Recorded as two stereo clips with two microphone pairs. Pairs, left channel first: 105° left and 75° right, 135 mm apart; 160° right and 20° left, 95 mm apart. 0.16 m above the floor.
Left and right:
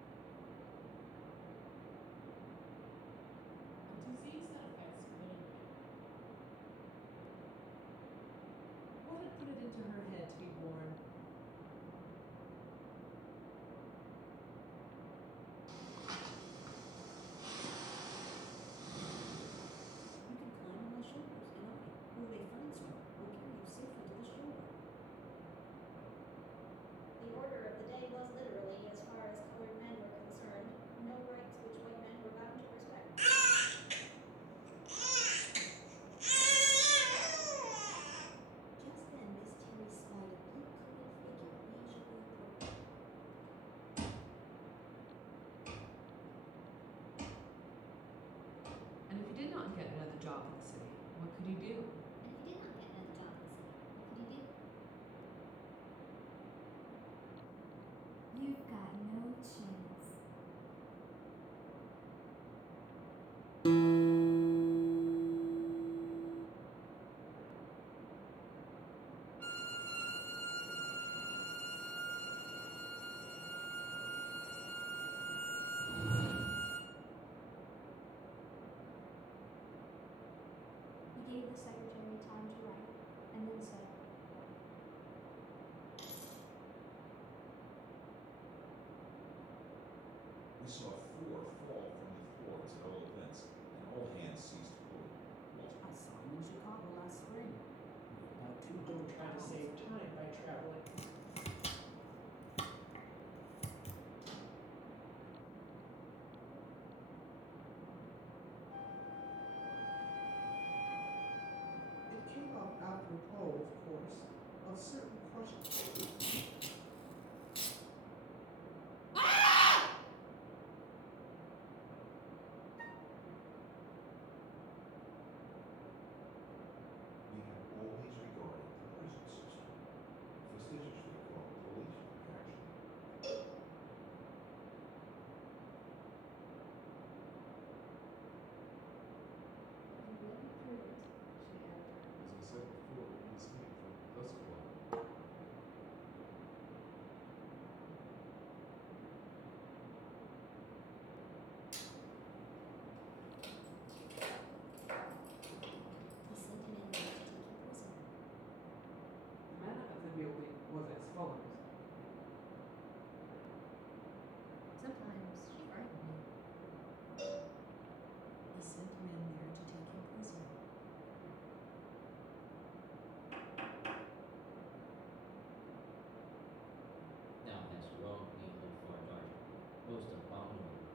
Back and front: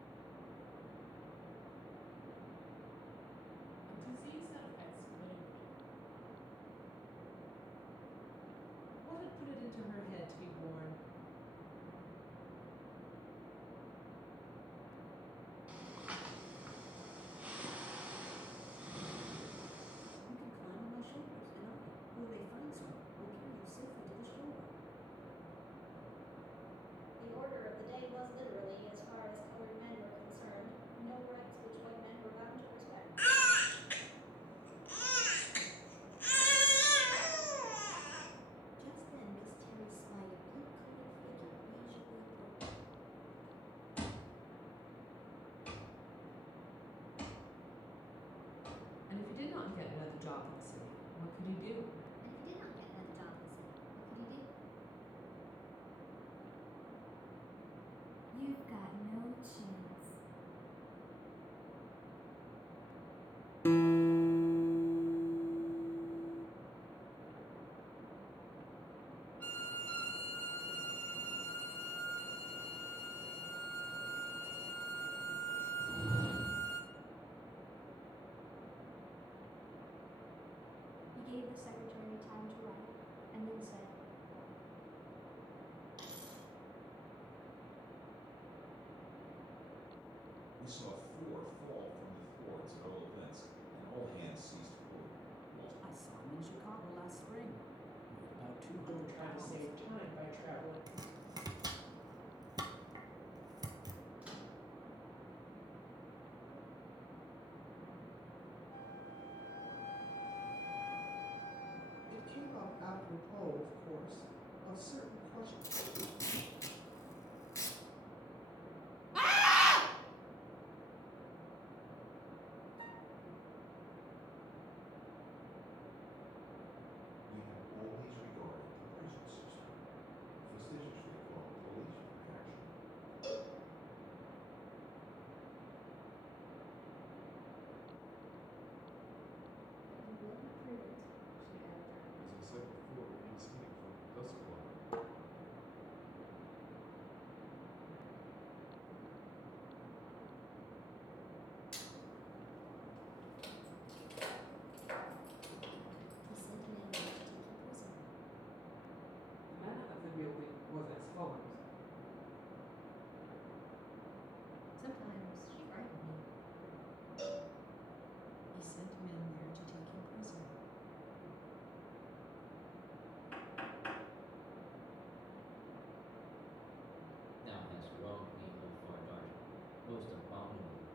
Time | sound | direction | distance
3.9 | a woman speaking | 90° right | 3 m
9.1 | a woman speaking | 160° left | 1.8 m
15.7 | breathing | 45° right | 1.1 m
20.3 | a man speaking | 70° left | 2 m
27.2 | a woman speaking | 40° left | 3 m
33.2 | a baby crying | 90° right | 1.3 m
38.8 | a woman speaking | 45° right | 2.5 m
42.6 | an alarm clock | 80° right | 2.5 m
49.1 | a woman speaking | 150° right | 1.7 m
52.2 | a woman speaking | 75° left | 1.9 m
58.3 | a woman speaking | 35° right | 1.5 m
63.6 | a guitar | 145° left | 0.6 m
69.4 | a violin | 160° left | 1.1 m
75.8 | a whoosh | 15° left | 1.1 m
81.2 | a woman speaking | 70° left | 1.1 m
86.0 | a dropped coin | 60° left | 2 m
90.6 | a man speaking | 20° right | 4 m
95.8 | a man speaking | 110° left | 1.0 m
98.9 | a woman speaking | 35° right | 4.5 m
100.9 | chopping | 65° left | 0.8 m
104.2 | a microwave | 50° right | 2 m
108.7 | a flute | 100° right | 0.9 m
112.1 | a woman speaking | 10° right | 3 m
115.6 | tape being pulled | 145° left | 1.1 m
119.2 | a scream | 100° left | 1.6 m
122.8 | a flute | 20° left | 0.8 m
127.3 | a man speaking | 25° left | 3 m
133.2 | a cowbell | 115° right | 2 m
139.9 | a woman speaking | 65° left | 1.8 m
142.2 | a man speaking | 50° right | 1.1 m
144.9 | a thud | 135° right | 1.0 m
151.7 | a squeak | 75° right | 3 m
156.3 | a woman speaking | 55° left | 2.5 m
159.5 | a woman speaking | 10° right | 3.5 m
164.8 | a woman speaking | 85° right | 1.4 m
167.2 | a cowbell | 75° right | 3.5 m
168.5 | a woman speaking | 150° left | 1.0 m
173.3 | knocking | 85° right | 1.7 m
177.4 | a man speaking | 25° right | 3.5 m